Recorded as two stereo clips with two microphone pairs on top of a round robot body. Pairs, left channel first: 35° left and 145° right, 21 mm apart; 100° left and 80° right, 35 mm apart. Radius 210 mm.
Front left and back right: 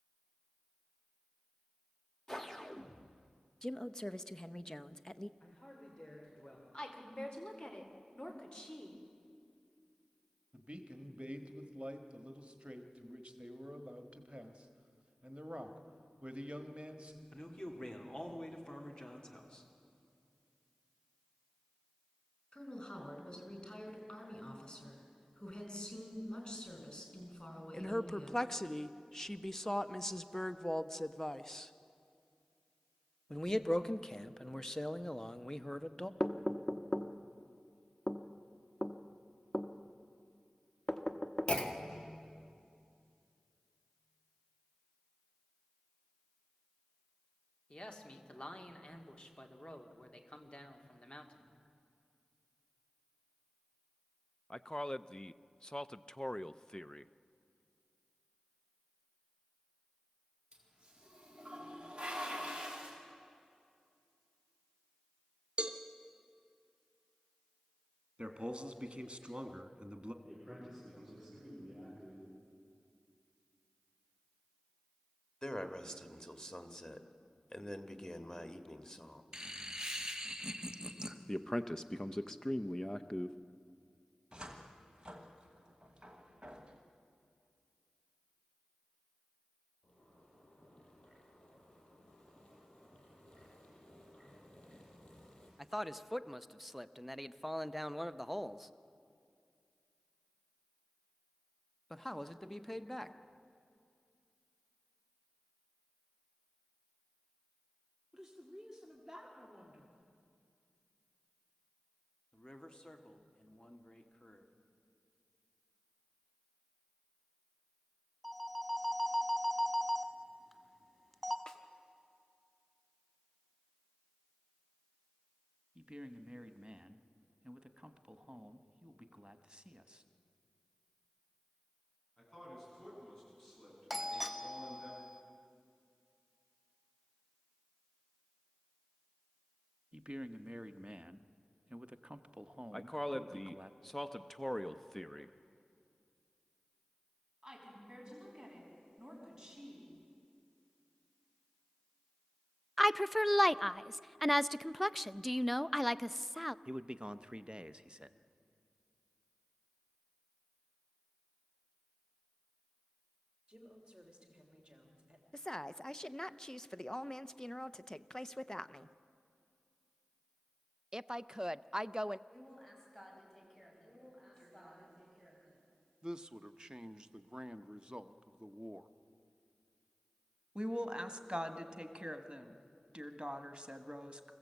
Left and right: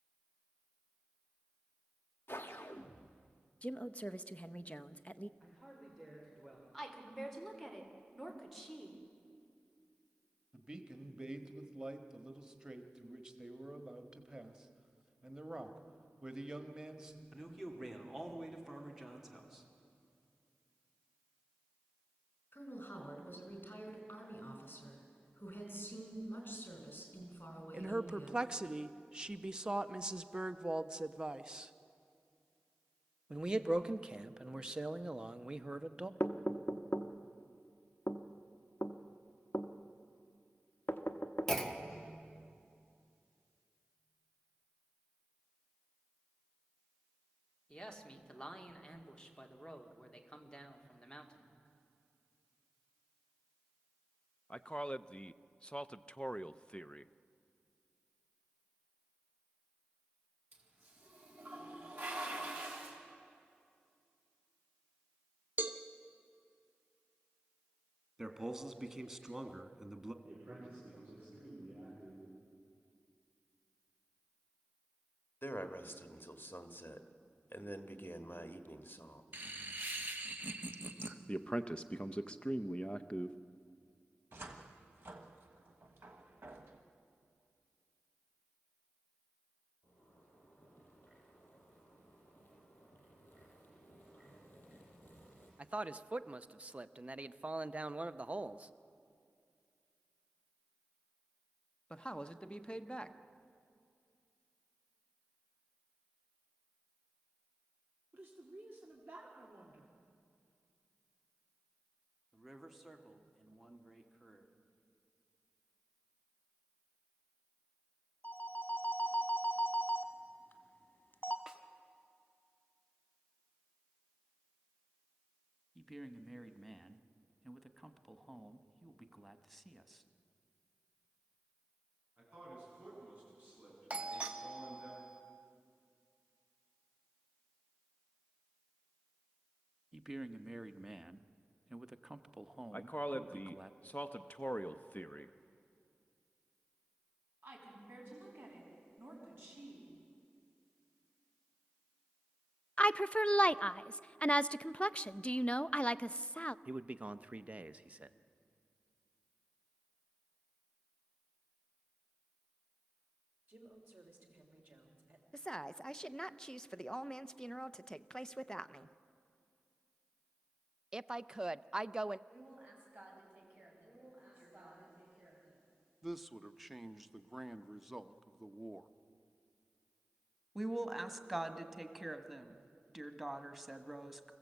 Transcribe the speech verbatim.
Jim owed service to Henry Jones at least. I hardly dare to dwell on. I couldn't bear to look at it, nor could she. The beacon bathed with light the little strait through which they were about to pass, and the rock where the young man. Pinocchio ran all the way to Farmer John's house. Colonel Howard was a retired army officer who had seen much service in faraway. In her perplexity, she besought Missus Bergwald's advice. When we had broken camp and were sailing along, we heard a dog. He asked me to lie in ambush by the road where they come down from the mountain. I call it the saltatorial theory. Their pulses became stronger, and the blood. The apprentice becomes extremely active. There I rested until sunset, and then began my evening song. The apprentice becomes extremely active. I thought his foot must have slipped and that he had fallen down one of the holes. But how was it to be paid back? What is the reason of that, I wonder? The river circled in one great curve. He being a married man, and with a comfortable home, he will be glad to see us. I thought his foot must have slipped and he had fallen down. He being a married man, and with a comfortable home. I call it the saltatorial theory. I couldn't bear to look at it, nor could she. I prefer light eyes, and as to complexion, do you know, I like a salad. He would be gone three days, he said. Jim owed service to Henry Jones. At... Besides, I should not choose for the old man's funeral to take place without me. If I could, I'd go and... We will ask God to take care of him. We will ask God to take care of him. This would have changed the grand result of the war. We will ask God to take care of them, dear daughter, said Rose.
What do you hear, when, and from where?
2.3 s a whoosh: 110° left, 0.7 m
3.6 s a woman speaking: 70° left, 0.9 m
5.4 s a man speaking: 5° left, 3 m
6.7 s a woman speaking: 10° left, 3 m
10.5 s a man speaking: 145° right, 1.6 m
17.3 s a man speaking: straight ahead, 2.5 m
22.5 s a woman speaking: 75° left, 4 m
27.7 s a woman speaking: 20° right, 0.8 m
33.3 s a man speaking: 20° right, 1.0 m
36.2 s knocking: 90° left, 1.0 m
41.5 s a clunk: 20° left, 1.8 m
47.7 s a man speaking: 30° left, 2 m
54.5 s a man speaking: 50° left, 0.7 m
60.5 s a toilet flushing: 100° right, 4 m
65.6 s a cowbell: 115° right, 0.7 m
68.2 s a man speaking: 150° right, 1.8 m
70.2 s a man speaking: 55° right, 9 m
75.4 s a man speaking: 90° left, 1.6 m
79.3 s laughter: 85° right, 1.8 m
81.3 s a man speaking: 60° left, 0.9 m
84.3 s a cupboard door: 100° right, 1.4 m
89.8 s a zipper: 70° left, 7 m
95.6 s a man speaking: 55° right, 0.9 m
101.9 s a man speaking: 85° left, 1.2 m
108.1 s a woman speaking: 65° right, 2.5 m
112.3 s a man speaking: straight ahead, 2.0 m
118.2 s a phone ringing: 120° left, 1.3 m
121.5 s a snare drum: 10° right, 1.4 m
125.8 s a man speaking: 170° right, 1.4 m
132.2 s a man speaking: 25° right, 8.5 m
133.9 s a doorbell: 50° right, 1.7 m
139.9 s a man speaking: 150° right, 0.9 m
142.7 s a man speaking: 105° left, 0.8 m
147.4 s a woman speaking: 80° right, 5.5 m
152.8 s a woman speaking: 120° left, 0.6 m
156.7 s a man speaking: 115° right, 0.9 m
163.5 s a woman speaking: 100° right, 3.5 m
165.3 s a woman speaking: 40° left, 0.8 m
170.9 s a woman speaking: 120° right, 0.6 m
172.3 s a woman speaking: 35° right, 5.5 m
173.8 s a woman speaking: 30° right, 4 m
176.0 s a man speaking: 165° right, 1.0 m
180.6 s a woman speaking: 160° right, 1.6 m